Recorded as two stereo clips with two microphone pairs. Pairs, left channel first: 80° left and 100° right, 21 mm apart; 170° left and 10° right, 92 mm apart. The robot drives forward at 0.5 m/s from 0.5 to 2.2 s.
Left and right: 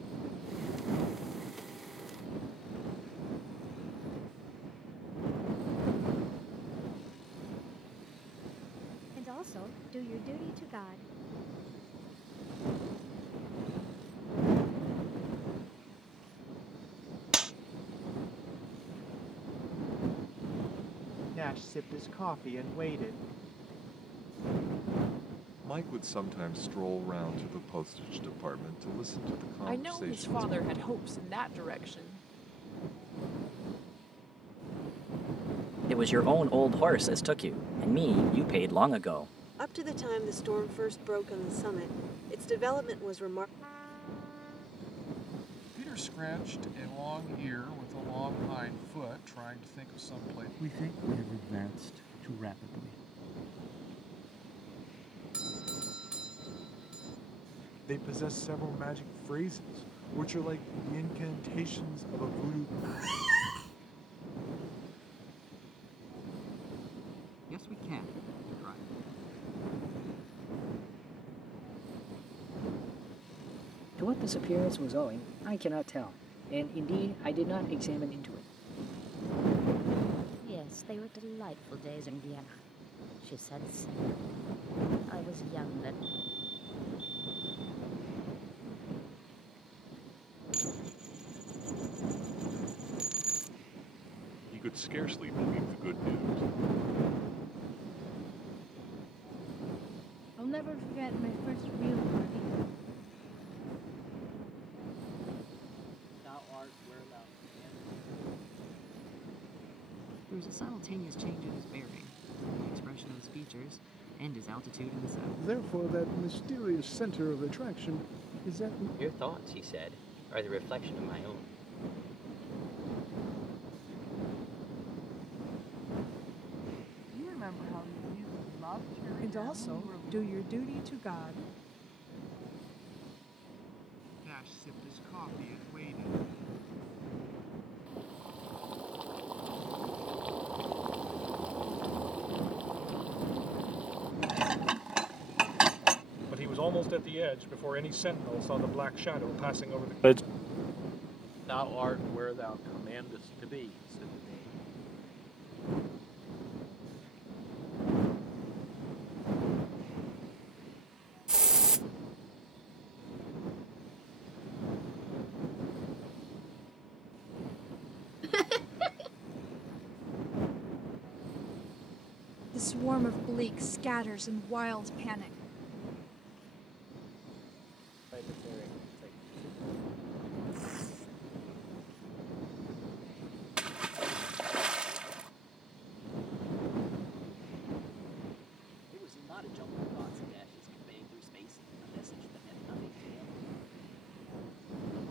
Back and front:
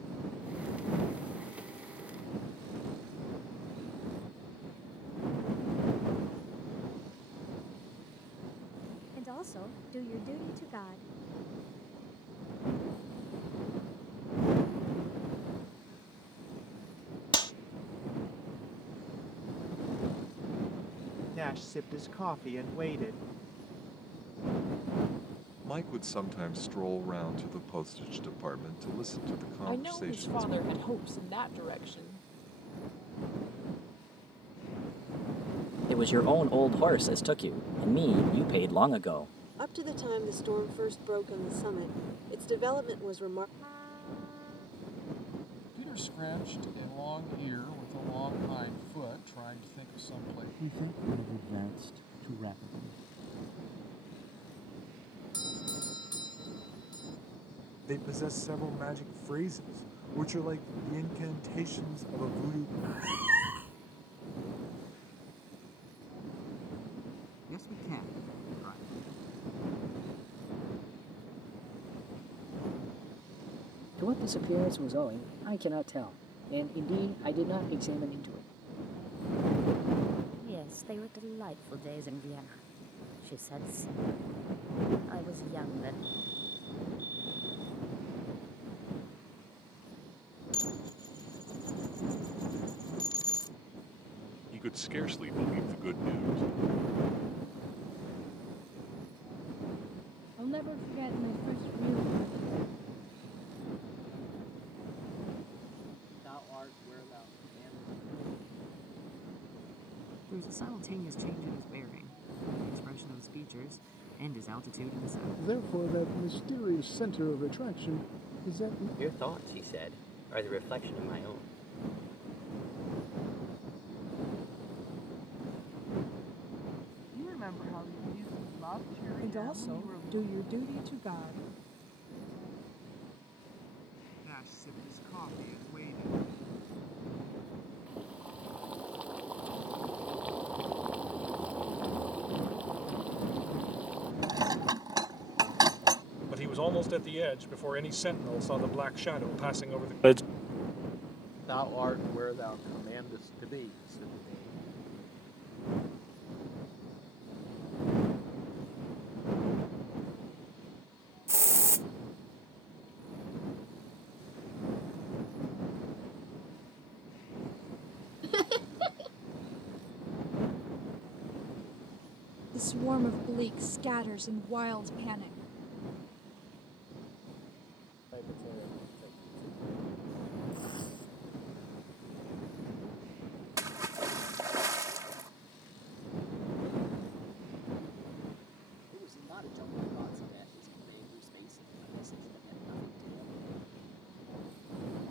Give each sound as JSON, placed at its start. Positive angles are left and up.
{"t": 9.2, "sound": "a woman speaking", "azimuth_deg": -130}
{"t": 17.3, "sound": "a clap", "azimuth_deg": -160}
{"t": 21.4, "sound": "a man speaking", "azimuth_deg": 85}
{"t": 25.6, "sound": "a man speaking", "azimuth_deg": -110}
{"t": 29.7, "sound": "a woman speaking", "azimuth_deg": 165}
{"t": 35.9, "sound": "a man speaking", "azimuth_deg": -175}
{"t": 39.6, "sound": "a woman speaking", "azimuth_deg": -30}
{"t": 43.6, "sound": "a trumpet", "azimuth_deg": -55}
{"t": 45.8, "sound": "a man speaking", "azimuth_deg": -175}
{"t": 50.6, "sound": "a man speaking", "azimuth_deg": -30}
{"t": 55.3, "sound": "a doorbell", "azimuth_deg": -150}
{"t": 57.9, "sound": "a man speaking", "azimuth_deg": 50}
{"t": 62.8, "sound": "a cat meowing", "azimuth_deg": 0}
{"t": 67.5, "sound": "a man speaking", "azimuth_deg": -135}
{"t": 74.0, "sound": "a man speaking", "azimuth_deg": 20}
{"t": 80.4, "sound": "a woman speaking", "azimuth_deg": 60}
{"t": 86.0, "sound": "a fire alarm", "azimuth_deg": -75}
{"t": 90.5, "sound": "dishes clattering", "azimuth_deg": -155}
{"t": 94.5, "sound": "a man speaking", "azimuth_deg": -95}
{"t": 100.4, "sound": "a woman speaking", "azimuth_deg": 15}
{"t": 106.2, "sound": "a man speaking", "azimuth_deg": 100}
{"t": 110.3, "sound": "a man speaking", "azimuth_deg": -70}
{"t": 115.4, "sound": "a man speaking", "azimuth_deg": 145}
{"t": 119.0, "sound": "a man speaking", "azimuth_deg": -120}
{"t": 127.1, "sound": "a woman speaking", "azimuth_deg": -110}
{"t": 129.2, "sound": "a woman speaking", "azimuth_deg": 0}
{"t": 134.2, "sound": "a man speaking", "azimuth_deg": -130}
{"t": 137.9, "sound": "boiling", "azimuth_deg": -85}
{"t": 144.2, "sound": "dishes clattering", "azimuth_deg": -50}
{"t": 146.3, "sound": "a man speaking", "azimuth_deg": -100}
{"t": 150.0, "sound": "hammering", "azimuth_deg": 80}
{"t": 151.5, "sound": "a man speaking", "azimuth_deg": 125}
{"t": 161.3, "sound": "a hiss", "azimuth_deg": -55}
{"t": 168.2, "sound": "laughter", "azimuth_deg": -25}
{"t": 172.5, "sound": "a woman speaking", "azimuth_deg": 10}
{"t": 178.1, "sound": "tearing paper", "azimuth_deg": -160}
{"t": 183.6, "sound": "a splash", "azimuth_deg": -60}
{"t": 188.9, "sound": "a man speaking", "azimuth_deg": -50}